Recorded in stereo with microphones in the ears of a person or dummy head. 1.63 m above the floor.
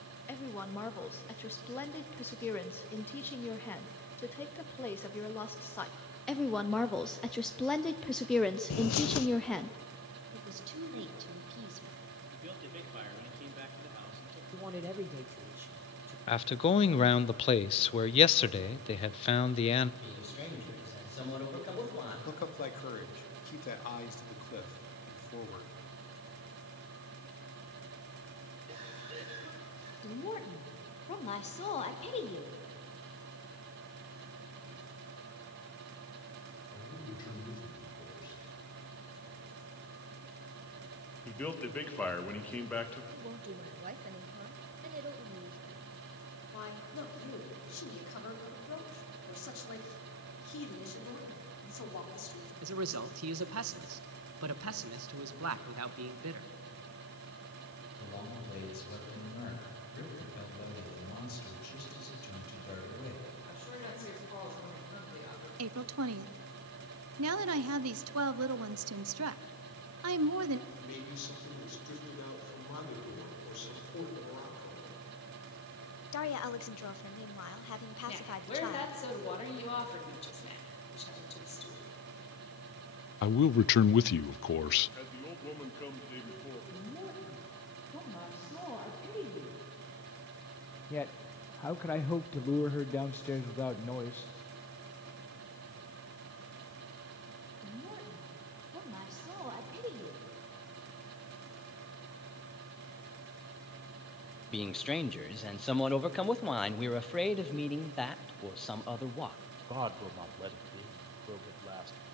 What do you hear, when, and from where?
0.3 s a woman speaking: 10° left (ahead or behind), 1.9 m
6.3 s a woman speaking: centre (ahead or behind), 0.8 m
8.7 s a bird: 85° left, 1.1 m
10.3 s a woman speaking: 65° right (ahead or behind), 2.5 m
12.3 s a man speaking: 40° right (ahead or behind), 3.5 m
14.5 s a man speaking: 10° right (ahead or behind), 0.9 m
16.3 s a man speaking: 30° left (ahead or behind), 0.7 m
20.0 s a man speaking: 30° left (ahead or behind), 7 m
22.2 s a man speaking: 45° left (ahead or behind), 2.5 m
28.7 s a cough: 35° right (ahead or behind), 4.5 m
30.0 s a woman speaking: 35° left (ahead or behind), 2.5 m
36.7 s a man speaking: 20° left (ahead or behind), 7.5 m
41.2 s a man speaking: 10° left (ahead or behind), 2.5 m
43.1 s a woman speaking: 45° right (ahead or behind), 1.5 m
46.5 s a woman speaking: 70° left (ahead or behind), 4.5 m
52.6 s a man speaking: 75° right (ahead or behind), 1.5 m
58.0 s a man speaking: 50° left (ahead or behind), 8 m
63.5 s a woman speaking: 45° left (ahead or behind), 5.5 m
65.6 s a woman speaking: 80° right, 1.0 m
70.7 s a man speaking: 75° left (ahead or behind), 6.5 m
76.1 s a woman speaking: 80° left, 1.3 m
78.1 s a woman speaking: 30° left (ahead or behind), 4.5 m
83.2 s a man speaking: 60° left (ahead or behind), 0.5 m
84.9 s a man speaking: 15° left (ahead or behind), 2.5 m
86.7 s a woman speaking: 10° left (ahead or behind), 3 m
90.9 s a man speaking: 10° left (ahead or behind), 0.7 m
97.6 s a woman speaking: 15° right (ahead or behind), 2.5 m
104.5 s a man speaking: 5° left (ahead or behind), 0.9 m
109.7 s a man speaking: 25° right (ahead or behind), 1.2 m